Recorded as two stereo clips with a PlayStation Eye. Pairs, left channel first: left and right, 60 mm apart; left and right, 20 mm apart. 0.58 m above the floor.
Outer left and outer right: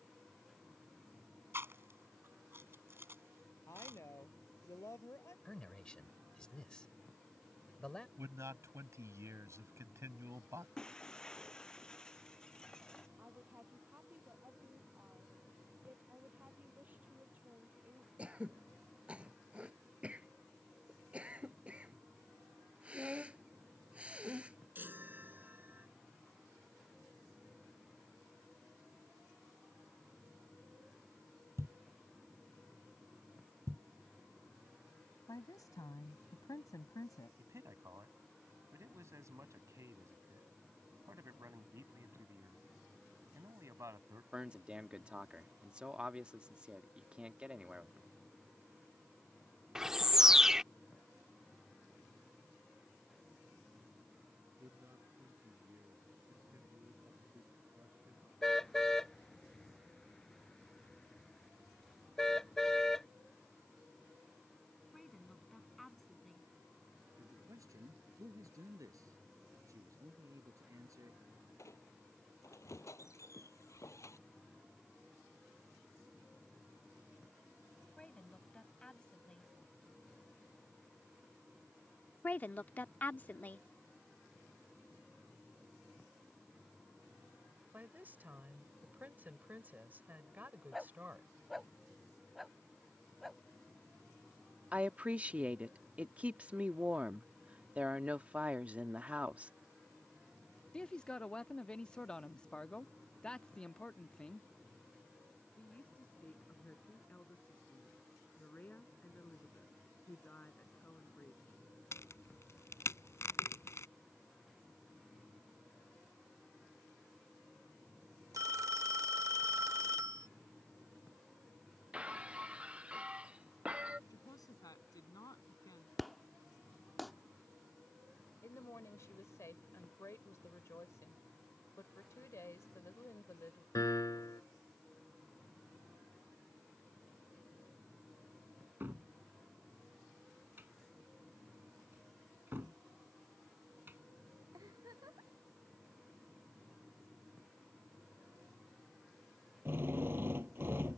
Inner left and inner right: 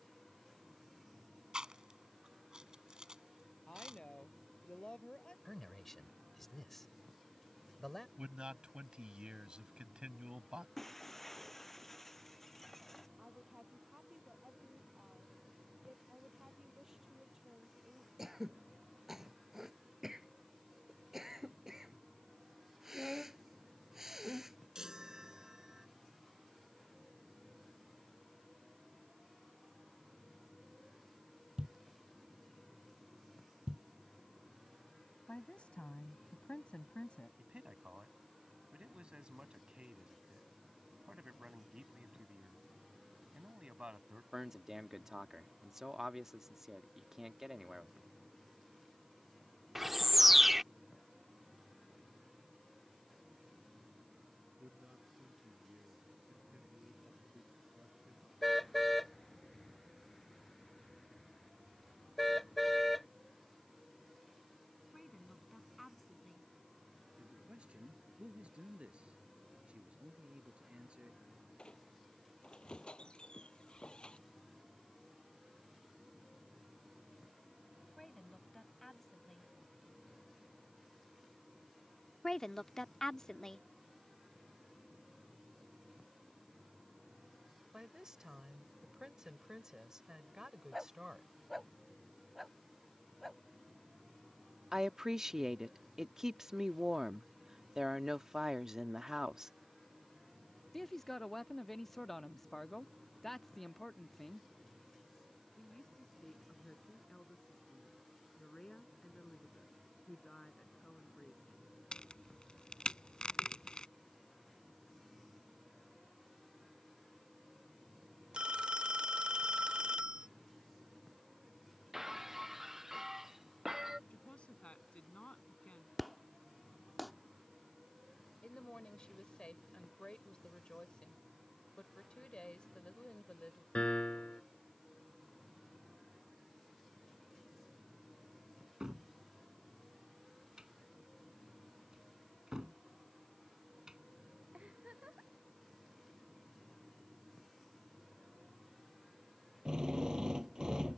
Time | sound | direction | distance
1.5 | chewing | 40° right (ahead or behind) | ?
3.7 | a woman speaking | 50° left (ahead or behind) | ?
5.5 | a man speaking | 15° left (ahead or behind) | ?
8.2 | a man speaking | 50° right (ahead or behind) | ?
10.8 | breaking glass | 15° left (ahead or behind) | ?
13.2 | a woman speaking | 25° right (ahead or behind) | ?
18.2 | throat clearing | 20° right (ahead or behind) | ?
24.8 | a chime | 35° right (ahead or behind) | ?
31.6 | a thud | 50° right (ahead or behind) | ?
35.3 | a woman speaking | 70° left (ahead or behind) | ?
37.4 | a man speaking | 55° right (ahead or behind) | ?
44.3 | a man speaking | 20° right (ahead or behind) | ?
49.8 | a bird | 10° right (ahead or behind) | ?
54.6 | a man speaking | 40° right (ahead or behind) | ?
58.4 | a car horn | 10° left (ahead or behind) | ?
64.9 | a woman speaking | 5° left (ahead or behind) | ?
67.2 | a man speaking | 65° right (ahead or behind) | ?
71.6 | a squeak | 55° left (ahead or behind) | ?
78.0 | a woman speaking | 15° left (ahead or behind) | ?
82.2 | a woman speaking | 30° left (ahead or behind) | ?
87.7 | a woman speaking | 30° right (ahead or behind) | ?
90.7 | a dog barking | 5° right (ahead or behind) | ?
94.7 | a woman speaking | 25° right (ahead or behind) | ?
100.7 | a man speaking | 15° left (ahead or behind) | ?
105.5 | a woman speaking | 25° left (ahead or behind) | ?
111.9 | a crack | 50° left (ahead or behind) | ?
118.3 | a phone ringing | 65° right (ahead or behind) | ?
121.9 | breaking glass | 20° right (ahead or behind) | ?
124.1 | a woman speaking | 80° left | ?
126.0 | an explosion | centre (ahead or behind) | ?
128.4 | a woman speaking | 55° left (ahead or behind) | ?
133.8 | a piano | 65° left (ahead or behind) | ?
138.8 | a cupboard door | 35° right (ahead or behind) | ?
144.5 | a giggle | 80° right | ?
149.7 | a drill | 40° right (ahead or behind) | ?